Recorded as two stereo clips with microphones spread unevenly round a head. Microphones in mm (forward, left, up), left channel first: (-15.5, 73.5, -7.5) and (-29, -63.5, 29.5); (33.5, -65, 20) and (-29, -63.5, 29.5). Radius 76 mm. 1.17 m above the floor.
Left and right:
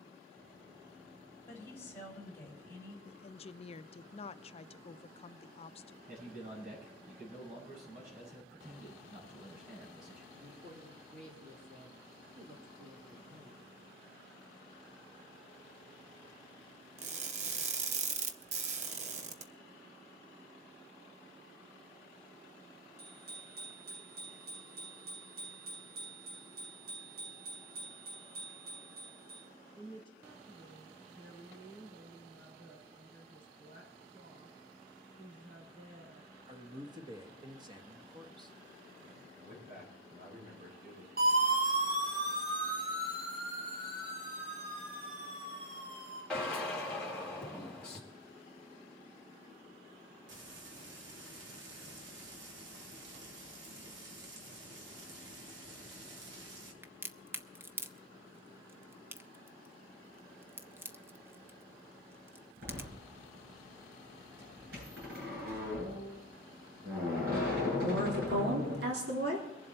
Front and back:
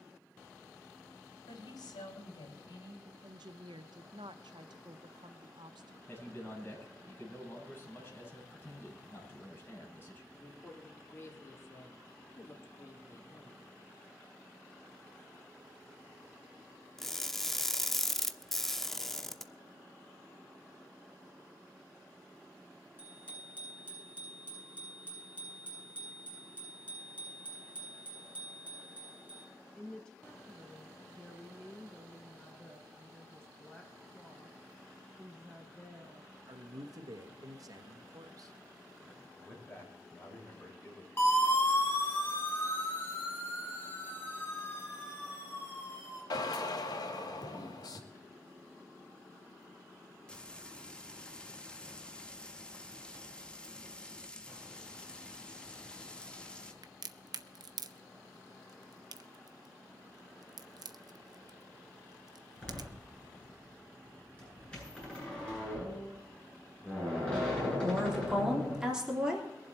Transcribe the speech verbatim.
But he seldom gave any. The engineer did not try to overcome the obstacle. Had he been on deck, he could no longer so much as have pretended not to understand the situation. Gravely said, he looked gravely at him. In the tabernacle, there remained only another under his black cloth, who had there. I removed the bed and examined the corpse. With that, I remembered it was. Asked the boy.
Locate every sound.
1.5 s a woman speaking: 5° left, 4 m
3.0 s a woman speaking: 135° left, 0.6 m
6.1 s a man speaking: 55° right, 7 m
10.3 s a woman speaking: 50° right, 3.5 m
17.0 s crushing: 95° right, 1.0 m
23.0 s a bicycle bell: 70° right, 10 m
29.7 s a woman speaking: 80° right, 7 m
36.5 s a man speaking: 155° right, 1.4 m
39.4 s a man speaking: 60° right, 7 m
41.2 s a siren: 55° right, 8.5 m; by 46.2 s 65° right, 12 m
46.3 s a drill: straight ahead, 2 m
50.3 s frying: 75° right, 2 m
56.8 s a crack: 175° right, 1.0 m
62.6 s a door slam: 75° right, 9.5 m
67.8 s a woman speaking: 105° right, 3.5 m